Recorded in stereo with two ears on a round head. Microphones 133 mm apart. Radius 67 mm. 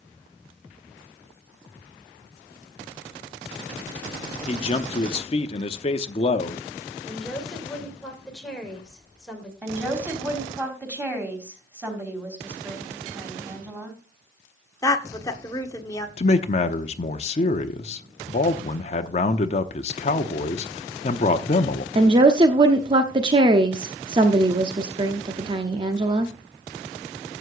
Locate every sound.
4.5 s a man speaking: 40° left (ahead or behind), 0.7 m
7.1 s a woman speaking: centre (ahead or behind), 2.5 m
9.6 s a woman speaking: 15° right (ahead or behind), 3.5 m
14.8 s a woman speaking: 20° left (ahead or behind), 1.3 m
16.2 s a man speaking: 45° left (ahead or behind), 0.8 m
21.9 s a woman speaking: 30° right (ahead or behind), 0.8 m